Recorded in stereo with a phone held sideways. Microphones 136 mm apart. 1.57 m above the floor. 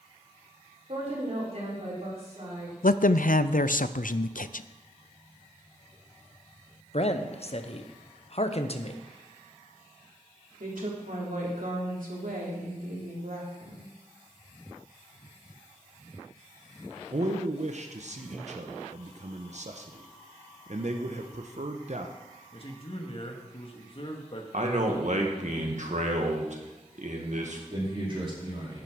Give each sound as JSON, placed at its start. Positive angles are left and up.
{"t": 0.9, "sound": "a woman speaking", "side_deg": -50, "distance_m": 5.5}
{"t": 2.8, "sound": "a man speaking", "side_deg": 80, "distance_m": 0.5}
{"t": 6.9, "sound": "a man speaking", "side_deg": 50, "distance_m": 1.0}
{"t": 10.6, "sound": "a woman speaking", "side_deg": -85, "distance_m": 3.5}
{"t": 17.1, "sound": "a man speaking", "side_deg": -60, "distance_m": 0.9}
{"t": 22.5, "sound": "a man speaking", "side_deg": 45, "distance_m": 1.7}
{"t": 24.5, "sound": "a man speaking", "side_deg": -60, "distance_m": 2.0}
{"t": 27.7, "sound": "a man speaking", "side_deg": -40, "distance_m": 4.5}